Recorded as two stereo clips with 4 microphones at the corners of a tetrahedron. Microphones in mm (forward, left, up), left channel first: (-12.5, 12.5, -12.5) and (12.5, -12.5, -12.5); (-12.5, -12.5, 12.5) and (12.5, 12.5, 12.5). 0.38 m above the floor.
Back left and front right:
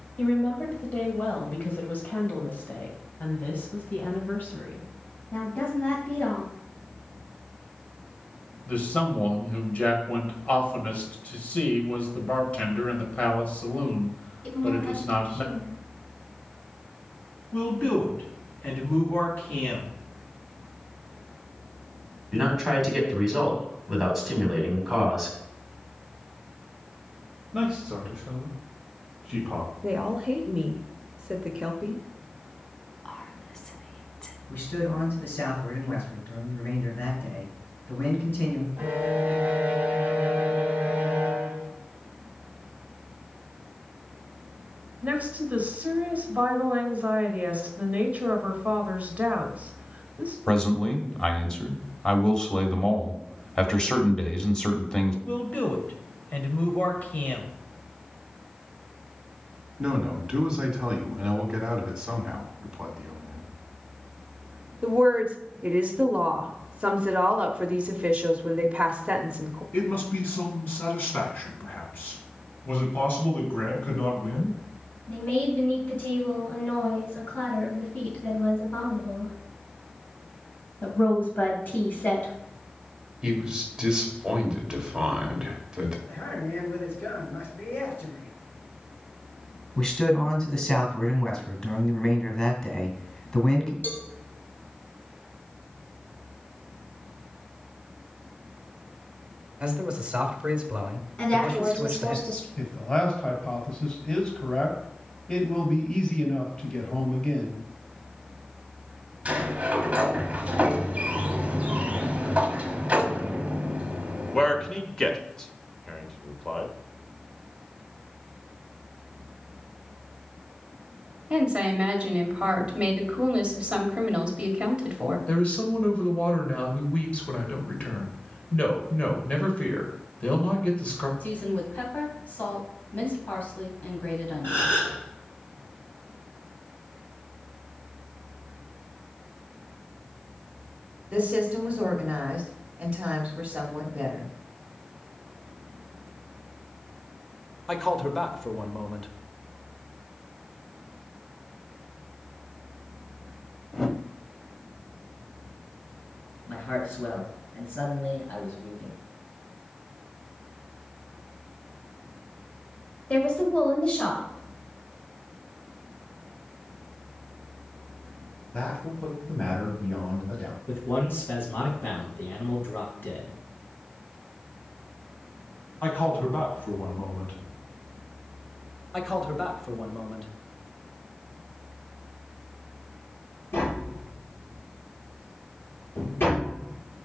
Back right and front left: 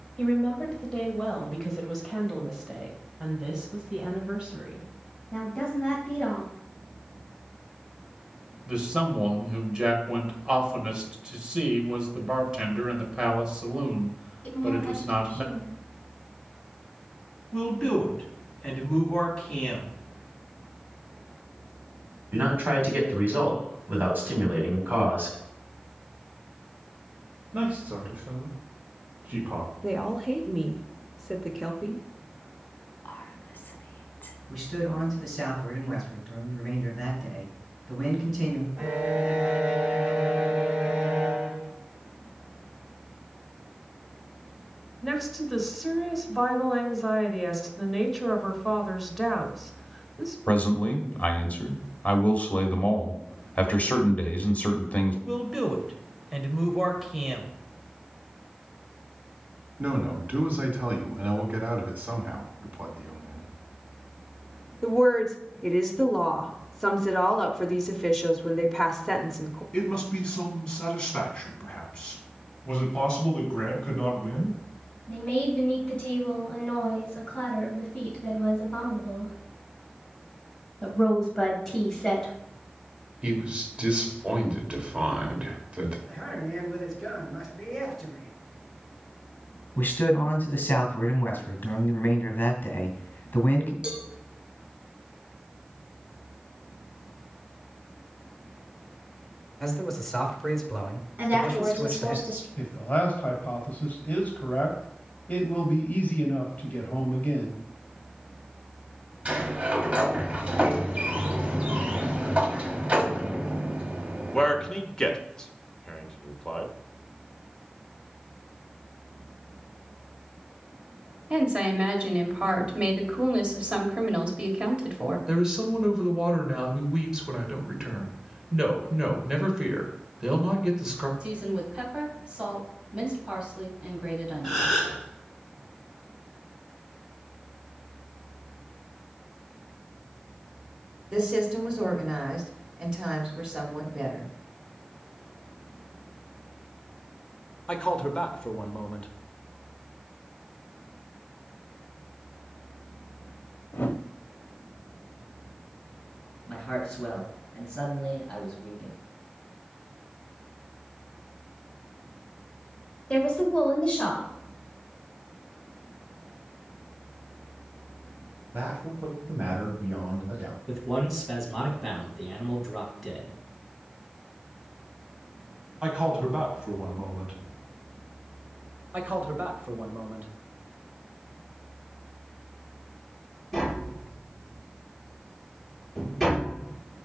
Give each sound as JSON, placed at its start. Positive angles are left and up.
{"t": 0.2, "sound": "a woman speaking", "azimuth_deg": 165, "distance_m": 2.5}
{"t": 5.3, "sound": "a woman speaking", "azimuth_deg": 150, "distance_m": 2.0}
{"t": 8.7, "sound": "a man speaking", "azimuth_deg": 105, "distance_m": 1.9}
{"t": 14.4, "sound": "a woman speaking", "azimuth_deg": 180, "distance_m": 3.0}
{"t": 17.5, "sound": "a man speaking", "azimuth_deg": 160, "distance_m": 3.0}
{"t": 22.3, "sound": "a man speaking", "azimuth_deg": 35, "distance_m": 2.5}
{"t": 27.5, "sound": "a man speaking", "azimuth_deg": 35, "distance_m": 1.9}
{"t": 29.8, "sound": "a woman speaking", "azimuth_deg": -25, "distance_m": 0.8}
{"t": 33.0, "sound": "whispering", "azimuth_deg": -160, "distance_m": 2.5}
{"t": 34.5, "sound": "a man speaking", "azimuth_deg": 135, "distance_m": 4.5}
{"t": 38.8, "sound": "a violin", "azimuth_deg": 0, "distance_m": 2.5}
{"t": 45.0, "sound": "a woman speaking", "azimuth_deg": -40, "distance_m": 1.4}
{"t": 50.5, "sound": "a man speaking", "azimuth_deg": -165, "distance_m": 1.4}
{"t": 55.2, "sound": "a man speaking", "azimuth_deg": 125, "distance_m": 1.5}
{"t": 59.8, "sound": "a man speaking", "azimuth_deg": 25, "distance_m": 2.0}
{"t": 64.8, "sound": "a woman speaking", "azimuth_deg": -40, "distance_m": 0.9}
{"t": 69.7, "sound": "a man speaking", "azimuth_deg": 160, "distance_m": 2.5}
{"t": 72.7, "sound": "a man speaking", "azimuth_deg": 165, "distance_m": 3.5}
{"t": 75.1, "sound": "a woman speaking", "azimuth_deg": 165, "distance_m": 3.5}
{"t": 80.8, "sound": "a woman speaking", "azimuth_deg": 145, "distance_m": 2.5}
{"t": 83.2, "sound": "a man speaking", "azimuth_deg": 15, "distance_m": 1.8}
{"t": 86.1, "sound": "a man speaking", "azimuth_deg": 140, "distance_m": 4.5}
{"t": 89.8, "sound": "a man speaking", "azimuth_deg": -160, "distance_m": 2.0}
{"t": 93.8, "sound": "a cowbell", "azimuth_deg": 110, "distance_m": 1.3}
{"t": 99.6, "sound": "a man speaking", "azimuth_deg": -50, "distance_m": 1.4}
{"t": 101.2, "sound": "a woman speaking", "azimuth_deg": 75, "distance_m": 3.0}
{"t": 102.6, "sound": "a man speaking", "azimuth_deg": -170, "distance_m": 2.5}
{"t": 109.2, "sound": "a sliding door", "azimuth_deg": 0, "distance_m": 1.3}
{"t": 114.3, "sound": "a man speaking", "azimuth_deg": 175, "distance_m": 1.0}
{"t": 121.3, "sound": "a woman speaking", "azimuth_deg": 5, "distance_m": 1.7}
{"t": 125.3, "sound": "a woman speaking", "azimuth_deg": 110, "distance_m": 1.6}
{"t": 131.2, "sound": "a woman speaking", "azimuth_deg": 100, "distance_m": 2.5}
{"t": 134.4, "sound": "a gasp", "azimuth_deg": 140, "distance_m": 4.5}
{"t": 141.1, "sound": "a woman speaking", "azimuth_deg": 0, "distance_m": 1.8}
{"t": 147.7, "sound": "a man speaking", "azimuth_deg": -150, "distance_m": 0.9}
{"t": 153.7, "sound": "a whoosh", "azimuth_deg": -145, "distance_m": 0.7}
{"t": 156.5, "sound": "a man speaking", "azimuth_deg": 150, "distance_m": 4.0}
{"t": 163.1, "sound": "a woman speaking", "azimuth_deg": 180, "distance_m": 1.6}
{"t": 168.5, "sound": "a man speaking", "azimuth_deg": 75, "distance_m": 1.9}
{"t": 170.7, "sound": "a man speaking", "azimuth_deg": 135, "distance_m": 3.0}
{"t": 175.8, "sound": "a man speaking", "azimuth_deg": 105, "distance_m": 2.5}
{"t": 178.9, "sound": "a man speaking", "azimuth_deg": 50, "distance_m": 1.6}
{"t": 183.5, "sound": "tapping", "azimuth_deg": 140, "distance_m": 4.0}